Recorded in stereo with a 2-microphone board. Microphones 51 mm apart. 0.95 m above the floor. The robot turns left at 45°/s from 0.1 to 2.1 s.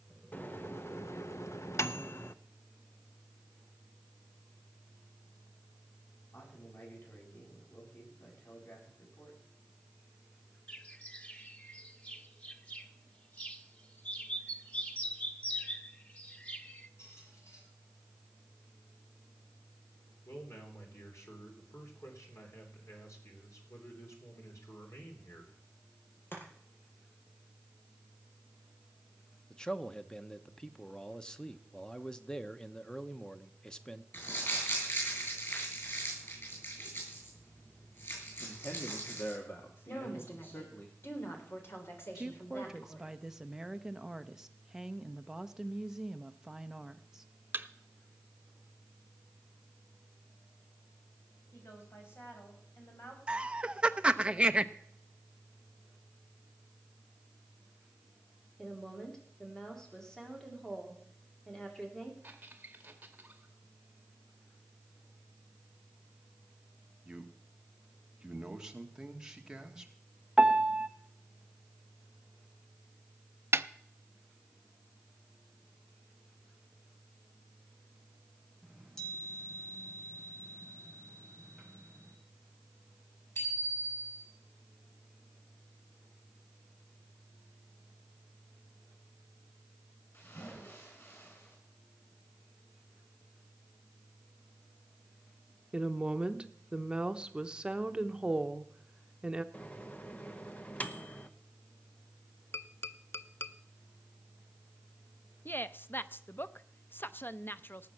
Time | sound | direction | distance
0.3 | a microwave | 35° left (ahead or behind) | 0.6 m
6.3 | a man speaking | 70° left (ahead or behind) | 9 m
10.7 | a bird | 25° left (ahead or behind) | 0.9 m
17.0 | a squeak | 65° left (ahead or behind) | 6 m
20.2 | a man speaking | 75° left (ahead or behind) | 3.5 m
26.3 | chopping | 45° left (ahead or behind) | 5 m
29.5 | a man speaking | 15° left (ahead or behind) | 0.8 m
34.1 | crumpling | 55° left (ahead or behind) | 9 m
38.4 | a man speaking | 50° left (ahead or behind) | 1.8 m
39.9 | a woman speaking | 55° left (ahead or behind) | 3.5 m
42.1 | a woman speaking | 5° right (ahead or behind) | 0.8 m
47.5 | a thud | 45° right (ahead or behind) | 0.8 m
51.5 | a woman speaking | 60° left (ahead or behind) | 4.5 m
53.3 | laughter | 20° right (ahead or behind) | 0.7 m
58.6 | a woman speaking | 15° left (ahead or behind) | 2.5 m
62.2 | a squeak | 35° right (ahead or behind) | 2 m
67.0 | a man speaking | 10° right (ahead or behind) | 1.6 m
70.4 | a piano | 10° right (ahead or behind) | 1.2 m
73.5 | a snare drum | 55° right (ahead or behind) | 0.5 m
78.6 | a chime | 10° left (ahead or behind) | 6.5 m
83.3 | a bicycle bell | 55° left (ahead or behind) | 6.5 m
90.1 | a splash | 60° left (ahead or behind) | 7.5 m
95.7 | a woman speaking | 20° right (ahead or behind) | 0.8 m
99.5 | a microwave | 35° left (ahead or behind) | 0.9 m
102.5 | tapping | 50° left (ahead or behind) | 0.6 m
105.5 | a woman speaking | 45° left (ahead or behind) | 0.6 m